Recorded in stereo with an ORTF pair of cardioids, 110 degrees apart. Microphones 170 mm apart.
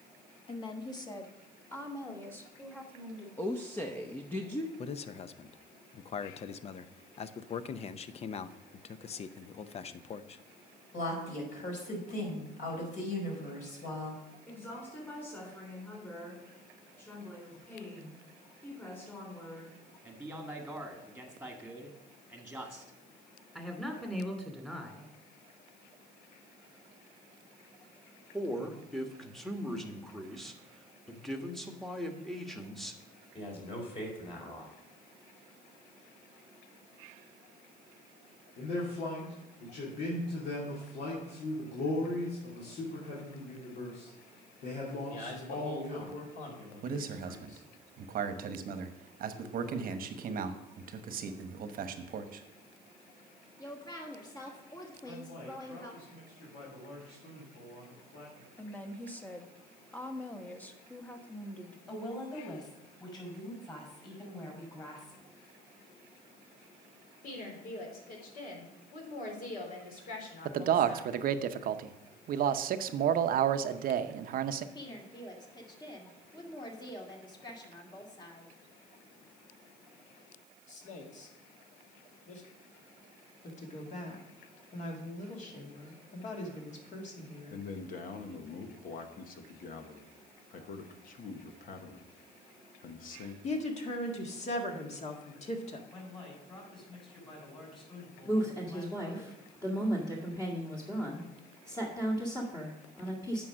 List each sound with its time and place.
0.5 s a woman speaking: 30° left, 1.2 m; by 3.3 s 10° left, 2.5 m
3.4 s a woman speaking: 15° left, 0.9 m
4.8 s a man speaking: 40° left, 0.7 m
10.9 s a woman speaking: 50° left, 4.5 m
14.5 s a woman speaking: 15° left, 3.5 m
20.0 s a man speaking: 5° right, 1.9 m
23.6 s a man speaking: 5° left, 2.5 m
28.3 s a man speaking: straight ahead, 1.4 m
33.4 s a man speaking: 35° left, 4 m
38.6 s a man speaking: 65° left, 3 m
45.1 s a man speaking: 55° left, 4 m
46.8 s a man speaking: 60° right, 1.0 m
53.6 s a woman speaking: 20° left, 1.6 m
55.0 s a man speaking: 70° left, 3.5 m
58.6 s a woman speaking: 10° left, 1.3 m
61.9 s a woman speaking: 25° left, 5 m
67.2 s a woman speaking: 60° left, 3.5 m
70.5 s a man speaking: 60° right, 0.7 m
74.8 s a woman speaking: 25° left, 2 m
80.7 s a man speaking: 45° left, 2.5 m
83.4 s a woman speaking: 45° left, 2.5 m
87.5 s a man speaking: 60° left, 1.3 m
93.4 s a woman speaking: 40° left, 1.8 m
95.9 s a man speaking: 30° left, 6 m
98.2 s a woman speaking: 25° left, 2.5 m